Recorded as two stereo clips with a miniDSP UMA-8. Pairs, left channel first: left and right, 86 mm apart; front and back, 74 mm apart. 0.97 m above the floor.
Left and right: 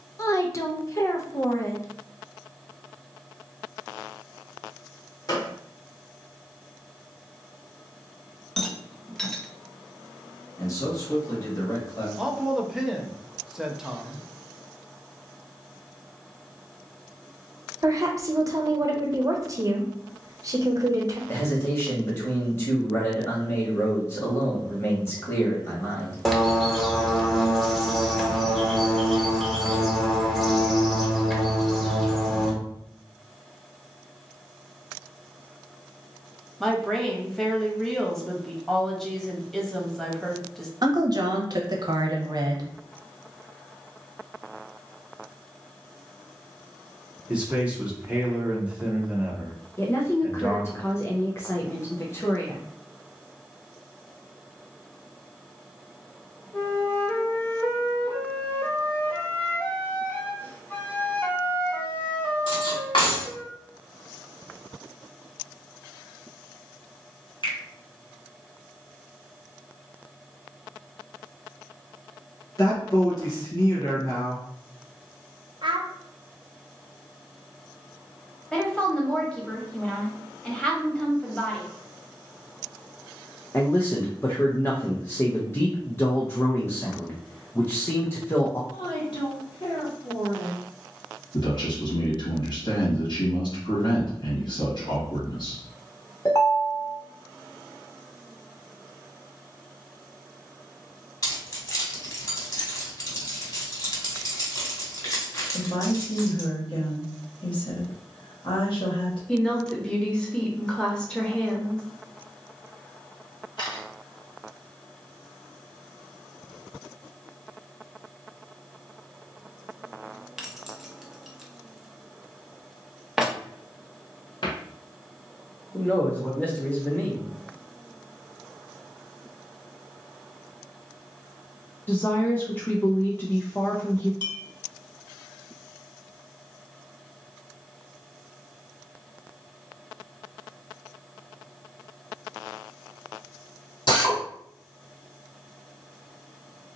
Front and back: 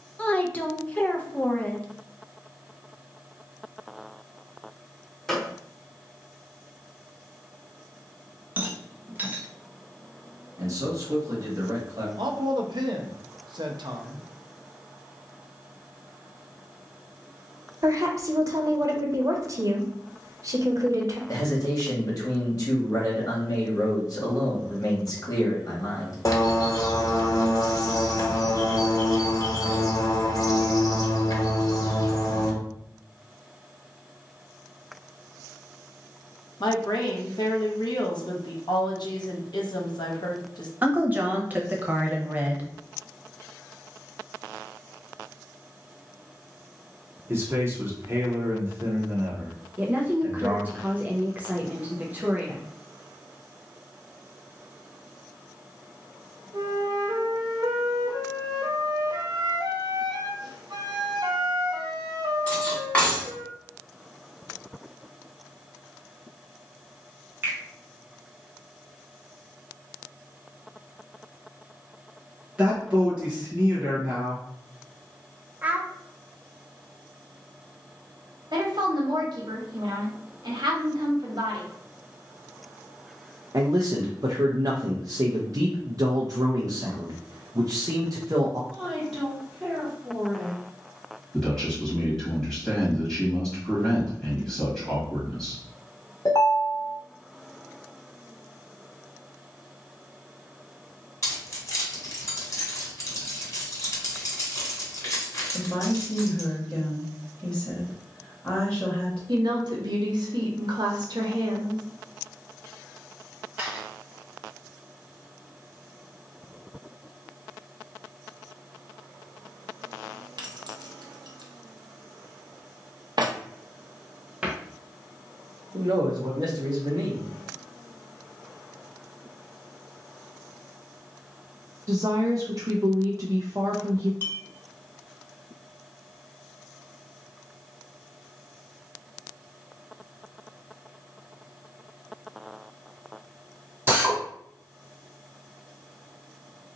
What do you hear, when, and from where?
0.2 s a woman speaking: 60° left, 0.6 m
5.3 s a gunshot: 80° left, 0.8 m
8.6 s a rattle: 170° left, 0.5 m
10.6 s a man speaking: 140° left, 1.3 m
12.2 s a man speaking: 175° right, 0.7 m
17.8 s a woman speaking: 140° right, 0.8 m
21.3 s a man speaking: 40° left, 1.4 m
26.2 s a bird: 5° left, 0.9 m
36.6 s a woman speaking: 5° left, 1.0 m
40.8 s a woman speaking: 120° right, 0.9 m
47.3 s a man speaking: 160° right, 0.9 m
49.8 s a woman speaking: 130° left, 0.6 m
56.5 s a flute: 160° left, 0.7 m
62.5 s cutlery clinking: 70° left, 1.3 m
67.4 s a finger snap: 115° left, 1.8 m
72.6 s a man speaking: 110° left, 1.0 m
75.6 s a child speaking: 110° right, 0.7 m
78.5 s a woman speaking: 170° left, 1.2 m
83.5 s a man speaking: 150° left, 0.6 m
88.7 s a woman speaking: 95° left, 1.4 m
91.3 s a man speaking: 85° left, 1.7 m
96.2 s a ringtone: 40° left, 1.0 m
101.2 s keys jangling: 45° left, 1.6 m
105.5 s a woman speaking: 75° left, 1.5 m
109.3 s a woman speaking: 170° left, 1.1 m
113.6 s a camera shutter: 110° left, 1.8 m
120.4 s keys jangling: 175° right, 0.7 m
124.4 s a cupboard door: 110° left, 0.8 m
125.7 s a man speaking: 165° left, 1.1 m
131.9 s a woman speaking: 150° left, 0.5 m
134.2 s a clink: 60° right, 0.9 m
143.9 s a drill: 120° left, 1.7 m